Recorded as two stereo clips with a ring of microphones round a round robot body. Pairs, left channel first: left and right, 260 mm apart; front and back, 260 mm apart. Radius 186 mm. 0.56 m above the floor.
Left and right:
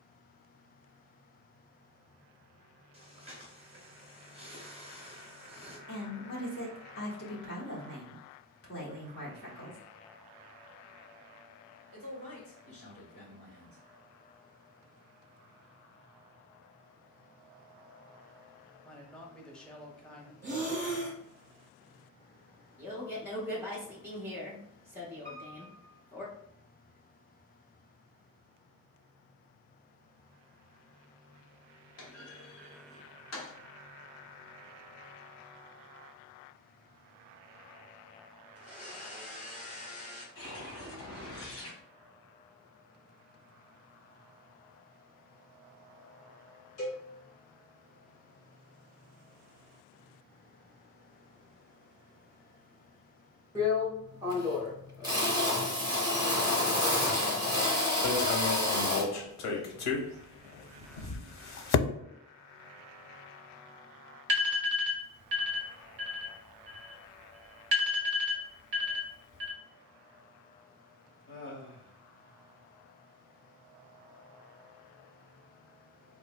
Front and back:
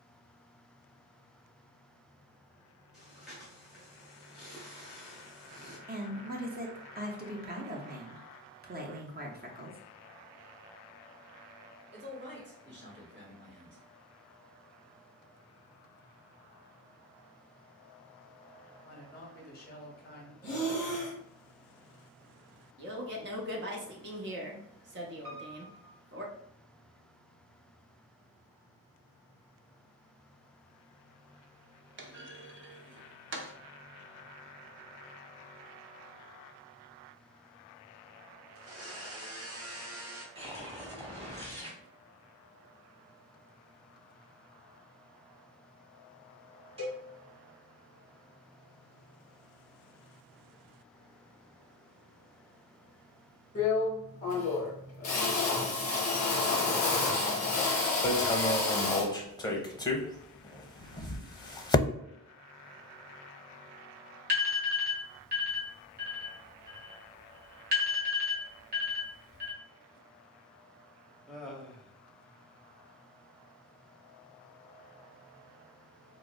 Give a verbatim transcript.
And what is it I have to be proud of, ma'am? Politely inquired Freckles. It's all right, he shouted, grabbing my hands. Might it not be the shallow kind? You'll get no good by sleeping here, said the old dame. Or Grill on door. Camera on hold. Take two.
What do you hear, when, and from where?
2.9 s breathing: 95° right, 0.8 m
5.9 s a woman speaking: 130° left, 1.0 m
11.9 s a man speaking: 140° left, 1.8 m
18.8 s a man speaking: 5° left, 0.8 m
20.4 s breathing: 60° right, 0.9 m
22.8 s a man speaking: 170° right, 0.7 m
25.2 s a piano: 170° left, 0.8 m
32.0 s a clunk: 135° left, 0.7 m
38.5 s a blender: 155° right, 0.6 m
40.4 s a whoosh: 110° left, 1.7 m
46.8 s a cowbell: 110° left, 1.9 m
53.5 s a drill: 30° right, 1.0 m
58.0 s hammering: 75° left, 0.7 m
64.3 s an alarm: 125° right, 0.5 m
71.3 s laughter: 90° left, 0.9 m